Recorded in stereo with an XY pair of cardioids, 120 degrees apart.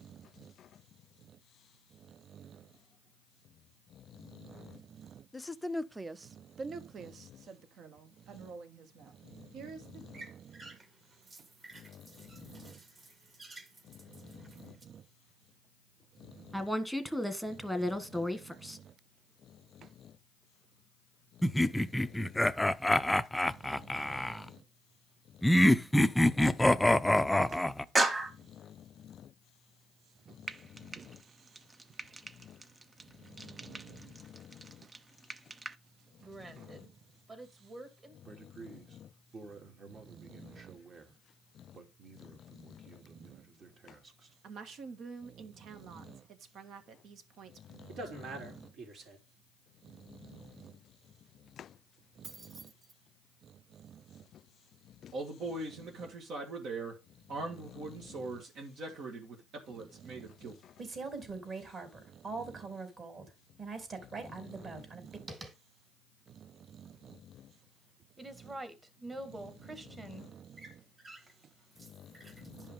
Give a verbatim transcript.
This is the nucleus. The nucleus, said the colonel, unrolling his map. Here is the... I want you to listen to a little story first. But it's work and... By degrees, Laura and her mother began to show wear, but neither of them would yield a minute of their tasks. A mushroom boom in town lots. It sprung up at these points. It doesn't matter, Peter said. All the boys in the countryside were there, armed with wooden swords and decorated with epaulets made of gilt. We sailed into a great harbor, all the color of gold, and I stepped right out of the boat on a big... It is right, noble, Christian.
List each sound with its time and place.
5.3 s a woman speaking: 15° left, 0.6 m; by 10.0 s 70° right, 2.5 m
10.1 s a squeak: 35° right, 2 m
16.5 s a woman speaking: 5° right, 1.4 m
21.4 s laughter: straight ahead, 0.6 m
27.9 s a clap: 25° right, 2.0 m
30.5 s frying: 25° right, 0.5 m
36.2 s a woman speaking: 35° right, 2.5 m
38.2 s a man speaking: 45° right, 2.5 m
44.4 s a woman speaking: 65° right, 1.5 m
47.9 s a man speaking: 70° right, 3.5 m
52.2 s keys jangling: 50° right, 2.0 m
55.1 s a man speaking: 65° right, 1.9 m
60.8 s a woman speaking: 40° right, 3 m
65.3 s tapping: 30° right, 3 m
68.2 s a woman speaking: 25° right, 1.7 m
70.6 s a squeak: 30° right, 2.5 m